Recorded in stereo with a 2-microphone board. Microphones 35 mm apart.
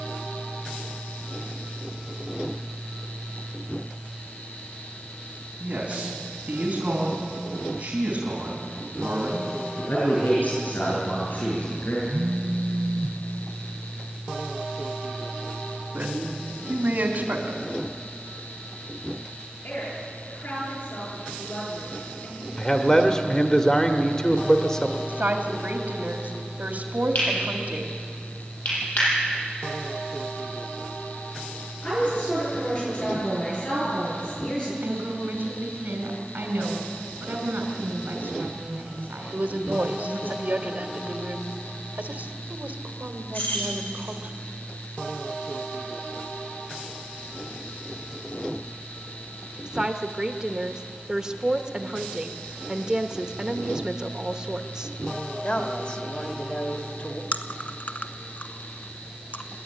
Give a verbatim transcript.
Yes, he is gone. She is gone. Well, nobody hates the sight of my trees. Then you may expect it. Eric, Crown himself loves it. I have letters from him desiring me to equip a supper. Besides the great dinners, there are sports and hunting. I was a sort of commercial traveler myself once, years ago. I know, but I will not feel like that. It was a noise at the other end of the room, as if someone was calling out the other color. Besides the great dinners, there are sports and hunting, and dances and amusements of all sorts. No, it's not even know to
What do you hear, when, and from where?
5.6 s a man speaking: 35° right (ahead or behind), 3.5 m
9.8 s a man speaking: 60° left (ahead or behind), 7 m
12.1 s a phone buzzing: 80° right, 1.6 m
15.9 s a man speaking: 50° right (ahead or behind), 3 m
19.6 s a woman speaking: 80° left, 8.5 m
22.6 s a man speaking: 20° left (ahead or behind), 1.1 m
25.1 s a woman speaking: 50° right (ahead or behind), 2 m
27.1 s cutlery clinking: 65° left (ahead or behind), 8 m
31.8 s a woman speaking: 35° left (ahead or behind), 8 m
34.8 s a woman speaking: 65° right (ahead or behind), 4 m
39.3 s a woman speaking: 55° right (ahead or behind), 1.5 m
43.3 s keys jangling: 75° left (ahead or behind), 6.5 m
49.6 s a woman speaking: 20° right (ahead or behind), 1.0 m
55.4 s a man speaking: 40° left (ahead or behind), 1.5 m
57.3 s chewing: 55° left (ahead or behind), 0.9 m